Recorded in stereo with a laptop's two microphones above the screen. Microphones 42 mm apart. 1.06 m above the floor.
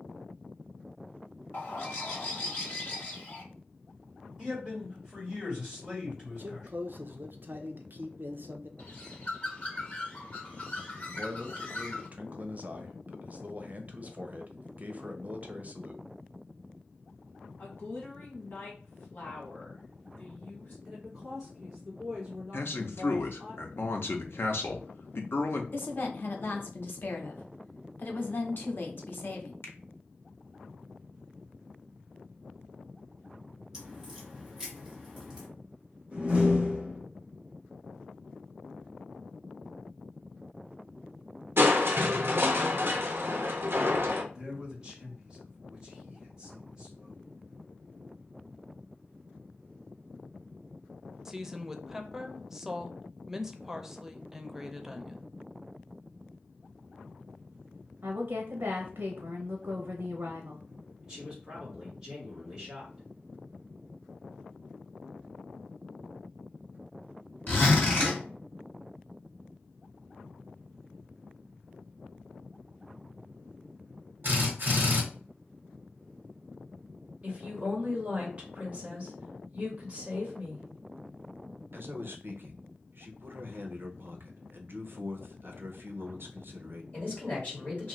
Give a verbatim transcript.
He had been for years a slave to his Chip closed his lips tightly to keep in something. The boy looked at her with a twinkle in his eye, put his little hand to his forehead, and gave her a military salute. A glittering night flower. They used and at McCloskey's, the boys were not passing through it and on to the castle. The Earl and this event had at last been despaired of, but it was then too late to be saving. There were the chimneys of which he had seen smoke. Season with pepper, salt, minced parsley, and grated onion. I will get the bath paper and look over the arrival. She was probably genuinely shocked. If you only liked, Princess, you could save me. As I was speaking, she put her hand in her pocket and drew forth, after a few moments' consideration. In this connection, read the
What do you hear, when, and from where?
1.5 s a bird: 55° left (ahead or behind), 0.9 m
4.4 s a man speaking: 10° right (ahead or behind), 1.9 m
6.4 s a man speaking: 55° right (ahead or behind), 0.5 m
8.8 s a bird: 40° left (ahead or behind), 0.8 m
11.1 s a man speaking: 35° right (ahead or behind), 0.6 m
17.6 s a woman speaking: 50° left (ahead or behind), 1.3 m
20.9 s a woman speaking: 5° right (ahead or behind), 1.2 m
22.5 s a man speaking: 65° left (ahead or behind), 0.6 m
25.7 s a woman speaking: 55° left (ahead or behind), 0.8 m
29.6 s a finger snap: 75° left (ahead or behind), 0.6 m
33.7 s a crack: 15° right (ahead or behind), 2.5 m
36.1 s a door slam: 30° right (ahead or behind), 1.2 m
41.6 s crushing: 70° right (ahead or behind), 0.6 m
44.4 s a man speaking: 20° right (ahead or behind), 1.1 m
51.2 s a woman speaking: 5° right (ahead or behind), 0.5 m
58.0 s a woman speaking: 70° right (ahead or behind), 0.7 m
61.0 s a man speaking: 15° right (ahead or behind), 1.6 m
67.5 s a zipper: 45° left (ahead or behind), 1.7 m
74.2 s a drill: 55° right (ahead or behind), 1.3 m
77.2 s a woman speaking: 30° right (ahead or behind), 1.4 m
81.7 s a man speaking: 60° right (ahead or behind), 0.6 m
86.9 s a man speaking: 35° left (ahead or behind), 1.7 m